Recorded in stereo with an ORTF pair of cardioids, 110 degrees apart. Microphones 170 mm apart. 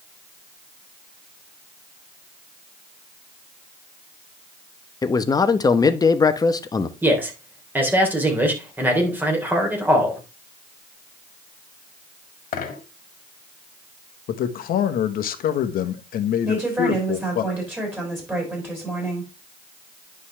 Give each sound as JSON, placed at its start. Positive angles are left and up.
{"t": 5.0, "sound": "a man speaking", "azimuth_deg": 25, "distance_m": 0.9}
{"t": 7.0, "sound": "a man speaking", "azimuth_deg": -10, "distance_m": 3.0}
{"t": 12.5, "sound": "a dropped coin", "azimuth_deg": 60, "distance_m": 2.5}
{"t": 14.3, "sound": "a man speaking", "azimuth_deg": 65, "distance_m": 1.2}
{"t": 16.4, "sound": "a woman speaking", "azimuth_deg": -10, "distance_m": 5.5}